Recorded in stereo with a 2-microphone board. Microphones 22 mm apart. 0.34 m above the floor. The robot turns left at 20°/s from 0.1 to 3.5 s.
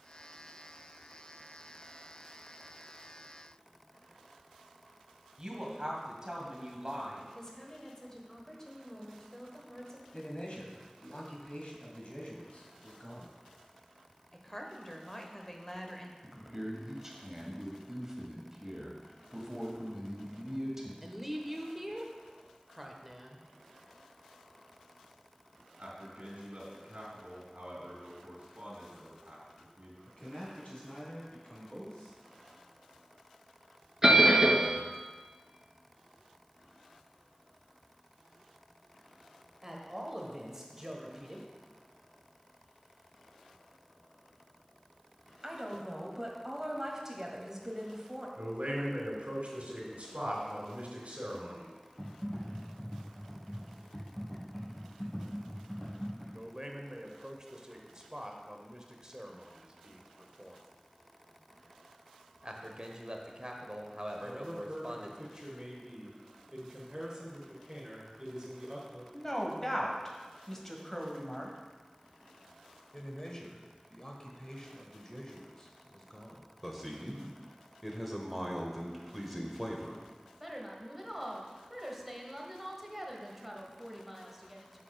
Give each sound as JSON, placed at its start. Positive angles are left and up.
{"t": 5.4, "sound": "a woman speaking", "side_deg": -30, "distance_m": 2.0}
{"t": 7.3, "sound": "a woman speaking", "side_deg": 25, "distance_m": 1.4}
{"t": 10.1, "sound": "a man speaking", "side_deg": 60, "distance_m": 2.0}
{"t": 14.3, "sound": "a woman speaking", "side_deg": 20, "distance_m": 1.0}
{"t": 16.2, "sound": "a man speaking", "side_deg": -15, "distance_m": 1.6}
{"t": 21.0, "sound": "a woman speaking", "side_deg": -5, "distance_m": 0.8}
{"t": 25.8, "sound": "a man speaking", "side_deg": -65, "distance_m": 2.5}
{"t": 30.1, "sound": "a man speaking", "side_deg": 55, "distance_m": 3.5}
{"t": 34.0, "sound": "a bell", "side_deg": -20, "distance_m": 1.1}
{"t": 39.6, "sound": "a man speaking", "side_deg": -15, "distance_m": 1.1}
{"t": 45.4, "sound": "a woman speaking", "side_deg": -20, "distance_m": 1.6}
{"t": 48.4, "sound": "a man speaking", "side_deg": -65, "distance_m": 2.5}
{"t": 52.0, "sound": "typing on a keyboard", "side_deg": 40, "distance_m": 3.0}
{"t": 56.3, "sound": "a man speaking", "side_deg": -25, "distance_m": 0.9}
{"t": 62.4, "sound": "a man speaking", "side_deg": -35, "distance_m": 1.0}
{"t": 64.2, "sound": "a man speaking", "side_deg": -15, "distance_m": 1.4}
{"t": 69.1, "sound": "a woman speaking", "side_deg": 15, "distance_m": 1.4}
{"t": 72.9, "sound": "a man speaking", "side_deg": 30, "distance_m": 1.2}
{"t": 76.6, "sound": "a man speaking", "side_deg": 5, "distance_m": 1.0}
{"t": 80.4, "sound": "a woman speaking", "side_deg": -5, "distance_m": 1.3}